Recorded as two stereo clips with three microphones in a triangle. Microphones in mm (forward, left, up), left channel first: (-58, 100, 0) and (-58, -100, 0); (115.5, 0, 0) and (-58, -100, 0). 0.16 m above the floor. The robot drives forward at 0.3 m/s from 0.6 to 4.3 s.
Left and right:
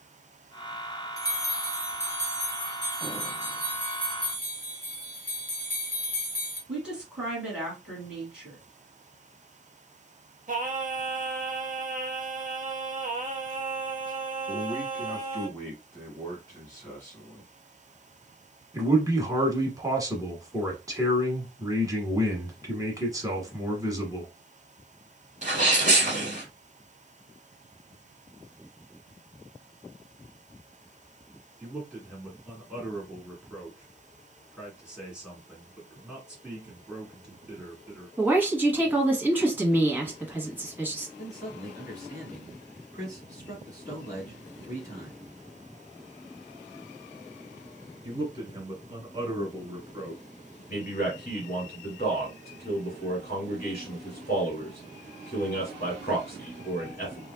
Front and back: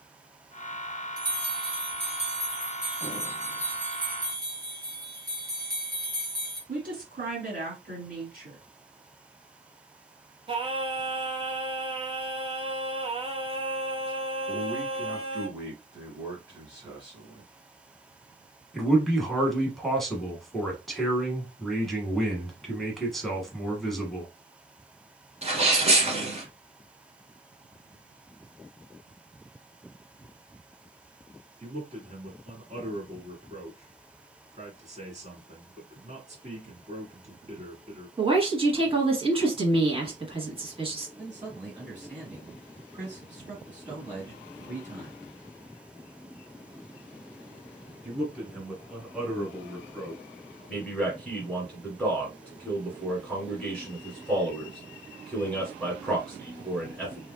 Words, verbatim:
We describe it after nature. Week after week, they worked incessantly. It would be hardly possible for a tearing, raging wind to make itself more visible. He looked at him with unutterable reproach, tried to say something, but could not speak and broke into bitter, bitter... But why should you take all this interest in me? Asked the peasant suspiciously. Then suddenly, understanding, Prince struck the stone ledge three times. He looked at him with unutterable reproach. Maybe Rakid wanted the dog to kill before a congregation of his followers, killing us by proxy or in effort.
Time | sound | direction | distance
1.2 | a bell | 155° left | 0.6 m
6.7 | a woman speaking | 175° right | 2.5 m
10.5 | singing | 100° right | 0.8 m
14.5 | a man speaking | 160° left | 1.7 m
18.7 | a man speaking | 55° right | 1.0 m
25.4 | a sneeze | 115° right | 1.4 m
31.6 | a man speaking | 170° right | 2 m
38.2 | a woman speaking | 160° right | 1.1 m
41.2 | a man speaking | 150° right | 1.9 m
48.0 | a man speaking | 70° right | 1.7 m
50.7 | a man speaking | 120° left | 1.2 m